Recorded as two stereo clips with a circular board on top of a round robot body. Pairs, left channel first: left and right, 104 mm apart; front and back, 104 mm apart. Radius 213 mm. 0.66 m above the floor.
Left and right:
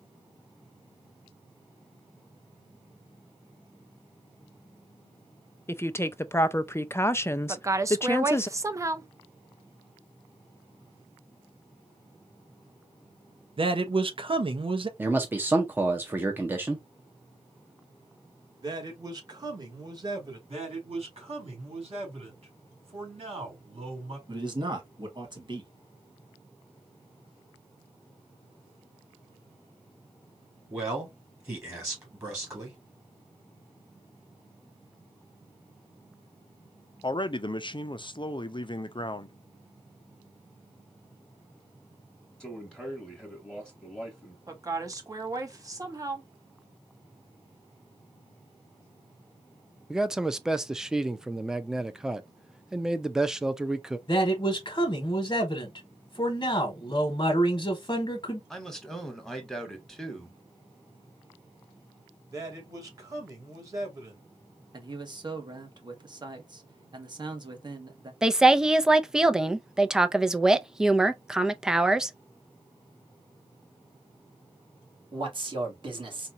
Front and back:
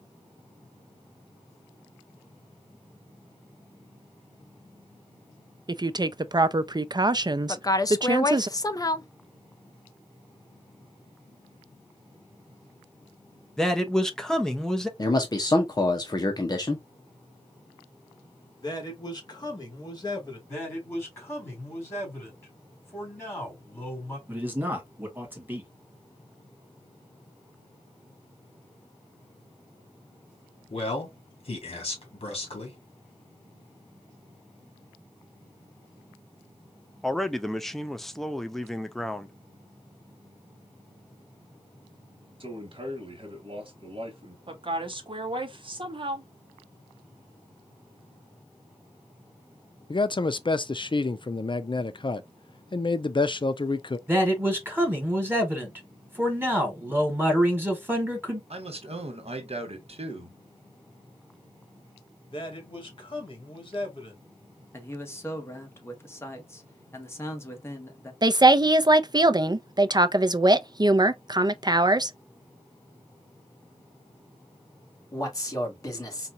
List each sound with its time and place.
5.7 s a woman speaking: 150° left, 0.6 m
7.5 s a woman speaking: 40° right, 0.7 m
13.6 s a man speaking: 85° right, 0.9 m
15.0 s a man speaking: 25° right, 0.9 m
18.6 s a man speaking: 45° right, 1.8 m
20.5 s a man speaking: 65° right, 3 m
24.3 s a man speaking: 110° right, 1.7 m
30.7 s a man speaking: 25° right, 1.8 m
37.0 s a man speaking: 85° left, 0.7 m
42.4 s a man speaking: 170° left, 1.5 m
44.5 s a woman speaking: 145° right, 1.3 m
49.9 s a man speaking: 5° right, 0.7 m
54.1 s a man speaking: 115° left, 1.4 m
58.5 s a man speaking: 175° left, 1.4 m
62.3 s a man speaking: 35° right, 2 m
64.7 s a man speaking: 60° right, 1.4 m
68.2 s a woman speaking: 170° right, 0.7 m
75.1 s a man speaking: 55° right, 2.0 m